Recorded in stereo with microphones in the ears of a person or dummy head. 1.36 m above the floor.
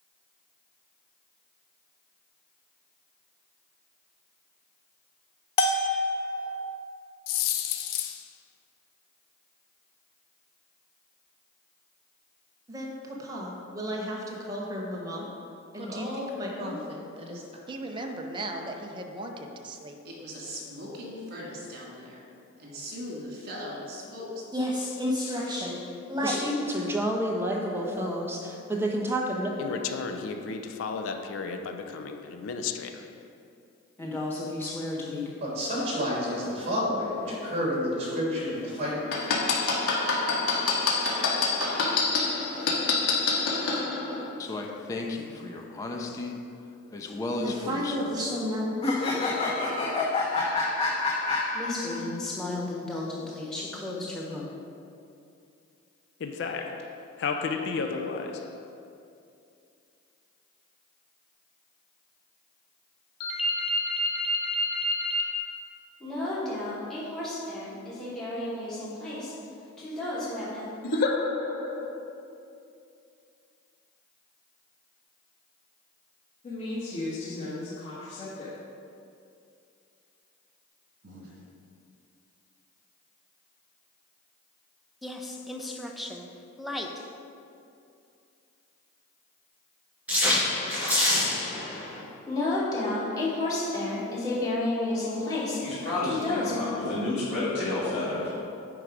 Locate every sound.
5.6 s a bell: 40° left (ahead or behind), 1.0 m
7.3 s a dropped coin: 65° left (ahead or behind), 1.4 m
12.7 s a woman speaking: 25° right (ahead or behind), 1.3 m
15.8 s a woman speaking: 40° right (ahead or behind), 1.6 m
17.7 s a woman speaking: 35° right (ahead or behind), 0.8 m
20.1 s a woman speaking: 60° right (ahead or behind), 2 m
24.5 s a woman speaking: 10° right (ahead or behind), 1.2 m
26.2 s a woman speaking: 15° right (ahead or behind), 1.1 m
29.6 s a man speaking: 85° left, 0.8 m
34.0 s a woman speaking: 20° left (ahead or behind), 1.4 m
35.4 s a man speaking: 40° right (ahead or behind), 3 m
39.1 s hammering: 75° left (ahead or behind), 1.9 m
44.4 s a man speaking: 20° left (ahead or behind), 1.0 m
47.4 s a woman speaking: 30° right (ahead or behind), 1.8 m
48.8 s laughter: 40° left (ahead or behind), 1.0 m
51.5 s a woman speaking: 10° left (ahead or behind), 1.2 m
56.2 s a man speaking: 65° left (ahead or behind), 0.8 m
63.2 s a ringtone: 35° left (ahead or behind), 1.6 m
66.0 s a woman speaking: centre (ahead or behind), 3 m
70.8 s a giggle: 55° left (ahead or behind), 1.4 m
76.4 s a woman speaking: 45° left (ahead or behind), 1.8 m
81.0 s breathing: 50° right (ahead or behind), 2.5 m
85.0 s a woman speaking: centre (ahead or behind), 0.8 m
90.1 s tearing paper: 10° right (ahead or behind), 3 m
92.3 s a woman speaking: 20° left (ahead or behind), 3 m
95.6 s a man speaking: 45° left (ahead or behind), 3 m